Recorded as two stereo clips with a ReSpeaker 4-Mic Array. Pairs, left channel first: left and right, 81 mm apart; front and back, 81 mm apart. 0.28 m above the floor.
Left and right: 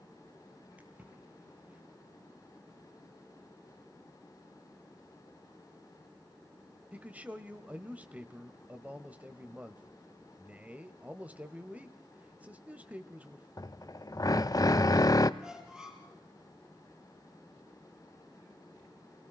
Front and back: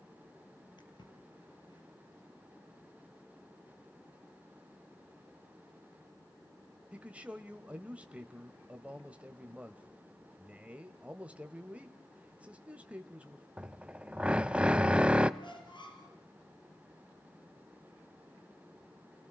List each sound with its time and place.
0.8 s a splash: 20° right, 4 m
6.9 s a man speaking: 130° right, 1.0 m
13.6 s a drill: 110° left, 0.8 m
15.4 s a squeak: 10° right, 4.5 m